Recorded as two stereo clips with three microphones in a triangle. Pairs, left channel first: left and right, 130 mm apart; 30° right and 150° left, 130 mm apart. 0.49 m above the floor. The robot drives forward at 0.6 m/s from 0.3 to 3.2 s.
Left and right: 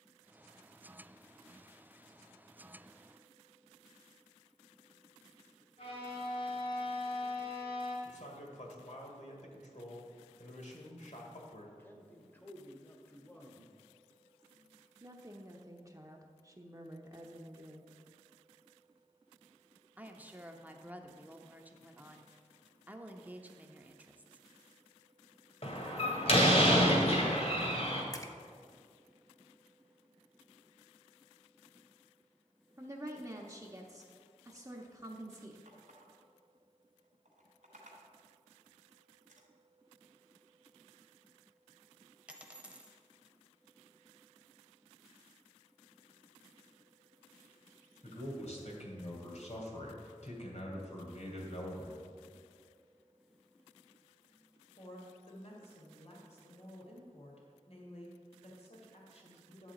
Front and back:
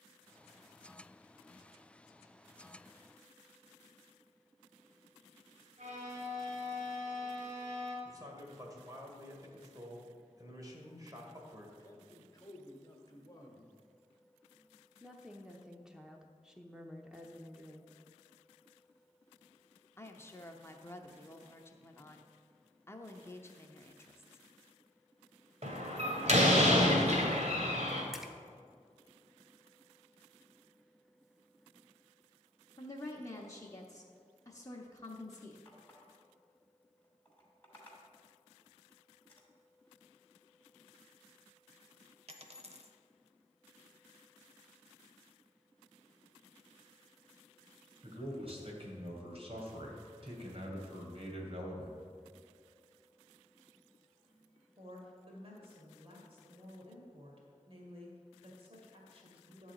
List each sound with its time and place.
5.8 s a violin: 125° left, 3 m
8.1 s a man speaking: 90° left, 1.7 m
11.8 s a man speaking: 20° left, 1.4 m
15.0 s a woman speaking: 130° right, 0.8 m
20.0 s a woman speaking: 40° right, 0.7 m
25.6 s a door slam: 125° left, 1.6 m
28.1 s a splash: 65° left, 0.7 m
32.8 s a woman speaking: 55° right, 0.9 m
35.6 s a running tap: 105° right, 2.5 m
42.3 s a dropped coin: 170° right, 0.8 m
48.0 s a man speaking: 115° left, 2 m
54.8 s a woman speaking: 115° left, 1.9 m